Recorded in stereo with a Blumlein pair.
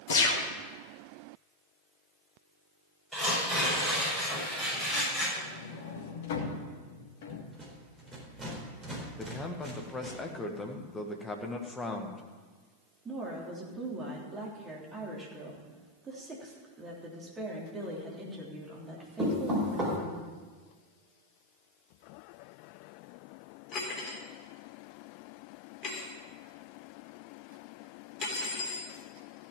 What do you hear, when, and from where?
0.1 s a gunshot: 60° left, 1.8 m
3.1 s tearing paper: straight ahead, 7 m
5.4 s a sliding door: 55° left, 1.7 m
7.5 s a rattle: 10° right, 4 m
9.2 s a man speaking: 15° left, 1.6 m
13.1 s a woman speaking: 20° right, 3.5 m
19.2 s knocking: 15° right, 5 m
23.7 s cutlery clinking: 25° left, 3 m